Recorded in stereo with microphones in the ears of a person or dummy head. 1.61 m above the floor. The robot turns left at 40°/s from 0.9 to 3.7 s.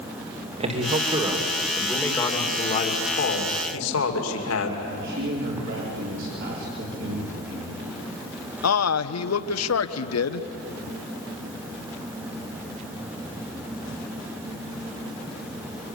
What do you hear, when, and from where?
0.6 s a man speaking: 140° right, 3 m; by 4.8 s 105° left, 3 m
4.9 s a man speaking: 65° right (ahead or behind), 5 m
8.6 s a man speaking: 85° left, 1.2 m